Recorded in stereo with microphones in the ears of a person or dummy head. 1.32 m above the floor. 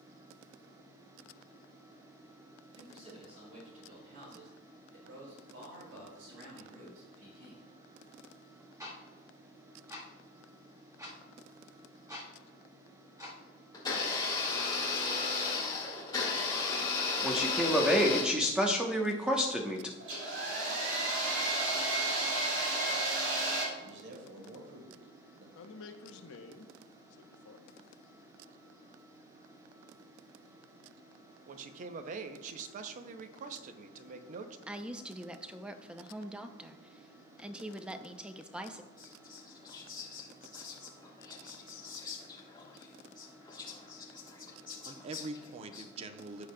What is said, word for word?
In precipitous on which to build houses, it rose far above the surrounding roofs of Peking. When she came of age, she specially requested me to. When she came of age, she specially requested me to make notes. I used to do extra work for the home doctor, and he would let me take his bicycle. On every point of general liberty.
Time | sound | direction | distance
2.7 | a man speaking | 25° right (ahead or behind) | 3 m
8.8 | ticking | 15° right (ahead or behind) | 1.5 m
13.7 | a blender | 25° left (ahead or behind) | 1.9 m
17.2 | a man speaking | 5° right (ahead or behind) | 1.0 m
20.0 | a hair dryer | 75° right (ahead or behind) | 2.5 m
23.8 | a man speaking | 65° right (ahead or behind) | 1.8 m
25.6 | a man speaking | 80° left | 0.8 m
31.5 | a man speaking | 45° right (ahead or behind) | 0.7 m
34.7 | a woman speaking | 5° right (ahead or behind) | 0.5 m
39.0 | whispering | 20° left (ahead or behind) | 1.3 m
44.9 | a man speaking | 35° right (ahead or behind) | 0.7 m